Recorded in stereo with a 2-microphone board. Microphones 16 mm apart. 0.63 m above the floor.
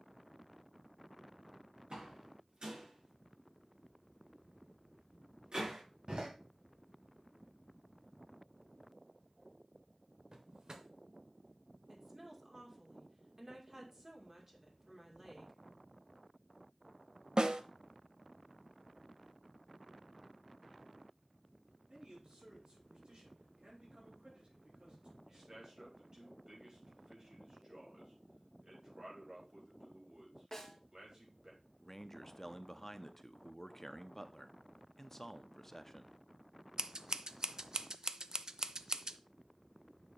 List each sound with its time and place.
1.9 s a door slam: 80° right, 5.5 m
6.1 s a door slam: 75° right (ahead or behind), 2.5 m
10.3 s a drawer: 60° right (ahead or behind), 1.2 m
11.9 s a woman speaking: 35° right (ahead or behind), 2 m
17.4 s a snare drum: 60° right (ahead or behind), 0.7 m
21.9 s a man speaking: 75° right (ahead or behind), 3 m
25.3 s a man speaking: 40° right (ahead or behind), 4 m
30.5 s a snare drum: 30° left (ahead or behind), 2 m
31.8 s a man speaking: 20° left (ahead or behind), 0.5 m
36.8 s scissors: 40° right (ahead or behind), 0.5 m